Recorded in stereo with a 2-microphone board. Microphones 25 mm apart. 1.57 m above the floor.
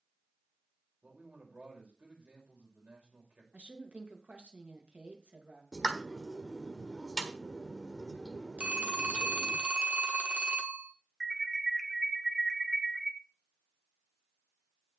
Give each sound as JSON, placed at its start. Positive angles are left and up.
{"t": 1.0, "sound": "a man speaking", "side_deg": -70, "distance_m": 6.0}
{"t": 3.5, "sound": "a woman speaking", "side_deg": -65, "distance_m": 2.5}
{"t": 5.7, "sound": "a pop", "side_deg": 25, "distance_m": 1.3}
{"t": 8.6, "sound": "a phone ringing", "side_deg": -55, "distance_m": 1.2}
{"t": 11.2, "sound": "an alarm", "side_deg": -10, "distance_m": 1.4}